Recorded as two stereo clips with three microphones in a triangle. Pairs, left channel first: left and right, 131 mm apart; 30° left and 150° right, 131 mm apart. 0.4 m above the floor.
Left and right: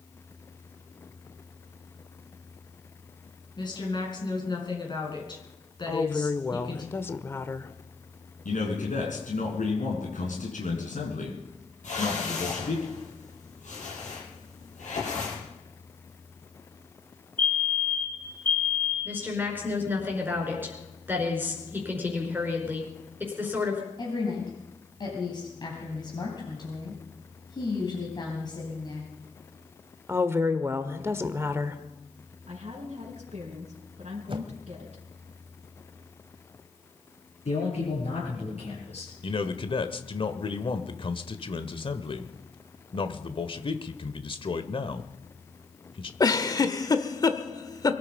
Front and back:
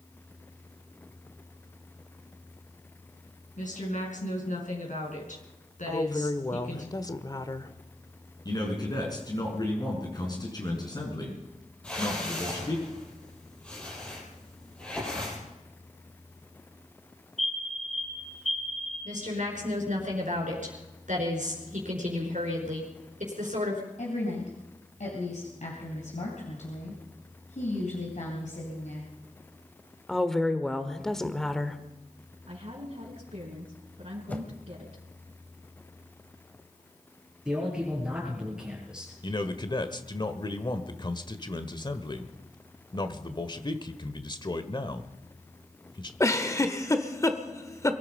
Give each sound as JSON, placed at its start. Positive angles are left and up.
{"t": 3.6, "sound": "a woman speaking", "azimuth_deg": 35, "distance_m": 5.0}
{"t": 5.9, "sound": "a woman speaking", "azimuth_deg": 40, "distance_m": 0.9}
{"t": 8.4, "sound": "a man speaking", "azimuth_deg": 85, "distance_m": 5.0}
{"t": 11.8, "sound": "a whoosh", "azimuth_deg": 110, "distance_m": 6.5}
{"t": 17.4, "sound": "a fire alarm", "azimuth_deg": -60, "distance_m": 2.5}
{"t": 19.1, "sound": "a woman speaking", "azimuth_deg": -165, "distance_m": 4.5}
{"t": 24.0, "sound": "a woman speaking", "azimuth_deg": 40, "distance_m": 3.0}
{"t": 30.1, "sound": "a woman speaking", "azimuth_deg": -50, "distance_m": 1.2}
{"t": 32.5, "sound": "a woman speaking", "azimuth_deg": -125, "distance_m": 4.5}
{"t": 34.3, "sound": "a whoosh", "azimuth_deg": -45, "distance_m": 1.3}
{"t": 37.5, "sound": "a man speaking", "azimuth_deg": 125, "distance_m": 9.0}
{"t": 39.2, "sound": "a man speaking", "azimuth_deg": 65, "distance_m": 1.1}
{"t": 46.2, "sound": "a giggle", "azimuth_deg": 70, "distance_m": 1.2}